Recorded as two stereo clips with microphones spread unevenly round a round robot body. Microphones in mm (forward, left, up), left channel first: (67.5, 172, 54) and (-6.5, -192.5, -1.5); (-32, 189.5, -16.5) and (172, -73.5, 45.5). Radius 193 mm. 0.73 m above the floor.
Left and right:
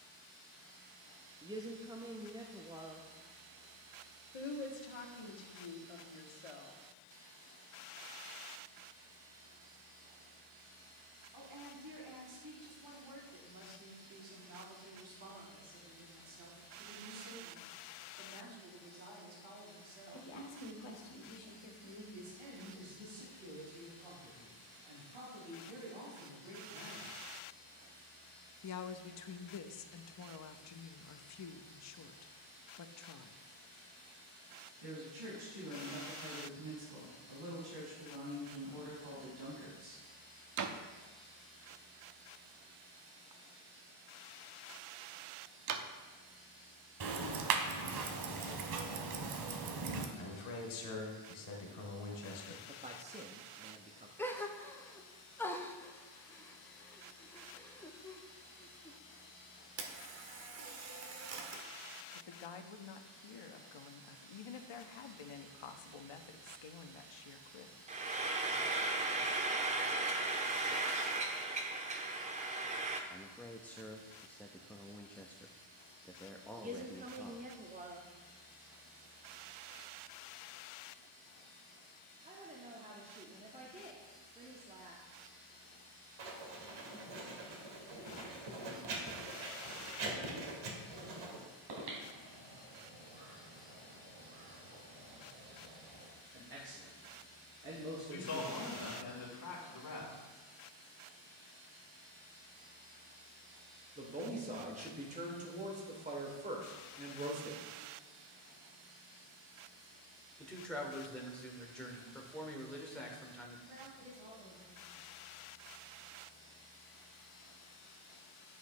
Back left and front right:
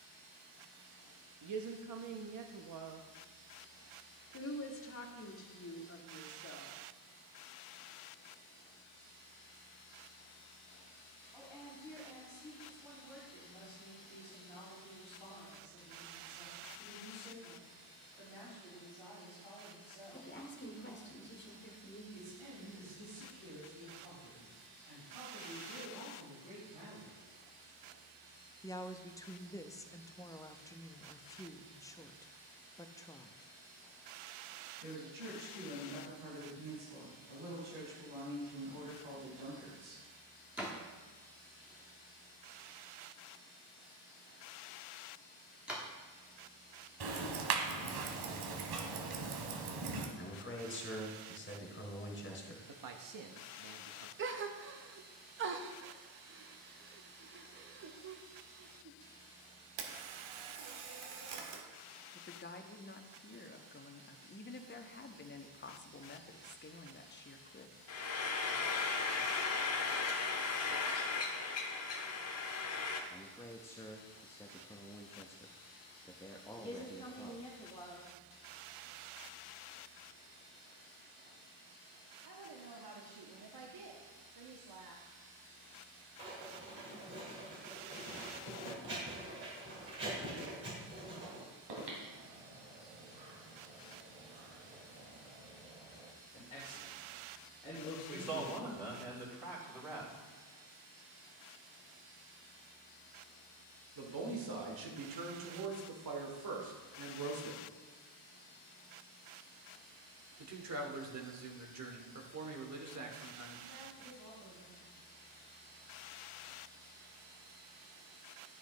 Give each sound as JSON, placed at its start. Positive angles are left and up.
{"t": 1.4, "sound": "a woman speaking", "azimuth_deg": -35, "distance_m": 0.8}
{"t": 4.3, "sound": "a woman speaking", "azimuth_deg": 85, "distance_m": 1.6}
{"t": 11.3, "sound": "a woman speaking", "azimuth_deg": -140, "distance_m": 5.0}
{"t": 13.3, "sound": "a woman speaking", "azimuth_deg": -150, "distance_m": 5.0}
{"t": 20.1, "sound": "a woman speaking", "azimuth_deg": 75, "distance_m": 2.5}
{"t": 22.1, "sound": "a man speaking", "azimuth_deg": -85, "distance_m": 4.5}
{"t": 28.6, "sound": "a woman speaking", "azimuth_deg": 75, "distance_m": 0.7}
{"t": 34.8, "sound": "a woman speaking", "azimuth_deg": -80, "distance_m": 5.0}
{"t": 40.6, "sound": "a door slam", "azimuth_deg": -140, "distance_m": 0.8}
{"t": 47.0, "sound": "ticking", "azimuth_deg": -65, "distance_m": 1.4}
{"t": 50.2, "sound": "a man speaking", "azimuth_deg": 75, "distance_m": 2.5}
{"t": 52.7, "sound": "a man speaking", "azimuth_deg": -45, "distance_m": 0.9}
{"t": 54.2, "sound": "a gasp", "azimuth_deg": -15, "distance_m": 0.8}
{"t": 59.8, "sound": "a camera shutter", "azimuth_deg": -50, "distance_m": 1.6}
{"t": 62.1, "sound": "a woman speaking", "azimuth_deg": 80, "distance_m": 0.9}
{"t": 67.9, "sound": "frying", "azimuth_deg": -175, "distance_m": 0.6}
{"t": 73.1, "sound": "a man speaking", "azimuth_deg": 175, "distance_m": 0.6}
{"t": 76.6, "sound": "a woman speaking", "azimuth_deg": -160, "distance_m": 1.3}
{"t": 82.2, "sound": "a woman speaking", "azimuth_deg": -35, "distance_m": 1.4}
{"t": 86.2, "sound": "writing", "azimuth_deg": -115, "distance_m": 2.5}
{"t": 91.7, "sound": "breathing", "azimuth_deg": -80, "distance_m": 3.0}
{"t": 96.3, "sound": "a man speaking", "azimuth_deg": -160, "distance_m": 2.5}
{"t": 98.1, "sound": "a man speaking", "azimuth_deg": 35, "distance_m": 4.0}
{"t": 104.0, "sound": "a man speaking", "azimuth_deg": -35, "distance_m": 3.0}
{"t": 110.4, "sound": "a man speaking", "azimuth_deg": -10, "distance_m": 2.0}
{"t": 113.7, "sound": "a woman speaking", "azimuth_deg": -100, "distance_m": 4.5}